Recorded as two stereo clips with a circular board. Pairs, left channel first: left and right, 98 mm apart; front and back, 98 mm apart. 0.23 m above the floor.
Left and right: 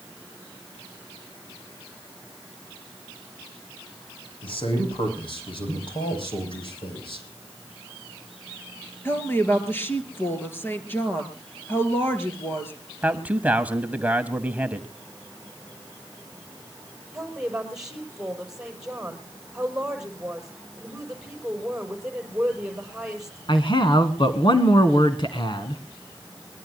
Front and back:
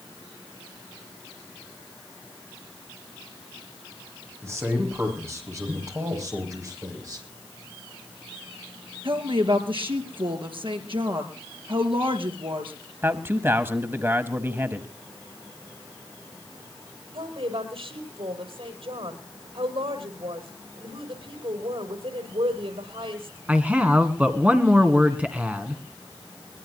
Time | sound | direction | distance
4.4 | a man speaking | 115° left | 10 m
9.1 | a woman speaking | 155° left | 3.5 m
13.0 | a man speaking | 145° right | 1.1 m
17.1 | a woman speaking | 175° right | 6 m
23.5 | a man speaking | 105° left | 1.8 m